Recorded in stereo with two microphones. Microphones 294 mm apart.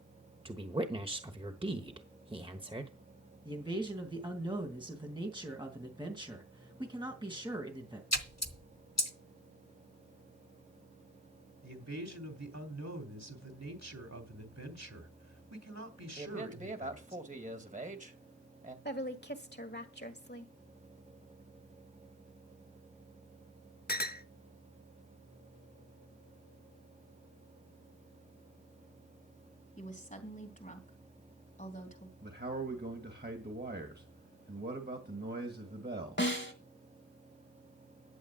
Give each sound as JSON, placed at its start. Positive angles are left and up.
{"t": 0.5, "sound": "a woman speaking", "side_deg": -20, "distance_m": 1.2}
{"t": 3.5, "sound": "a man speaking", "side_deg": -15, "distance_m": 3.5}
{"t": 8.1, "sound": "a splash", "side_deg": 60, "distance_m": 1.1}
{"t": 11.6, "sound": "a man speaking", "side_deg": -65, "distance_m": 3.0}
{"t": 16.2, "sound": "a man speaking", "side_deg": -25, "distance_m": 2.0}
{"t": 18.9, "sound": "a woman speaking", "side_deg": 35, "distance_m": 1.8}
{"t": 23.9, "sound": "a clink", "side_deg": 35, "distance_m": 0.7}
{"t": 29.8, "sound": "a woman speaking", "side_deg": 25, "distance_m": 3.5}
{"t": 32.2, "sound": "a man speaking", "side_deg": -35, "distance_m": 1.9}
{"t": 36.2, "sound": "a snare drum", "side_deg": 40, "distance_m": 1.9}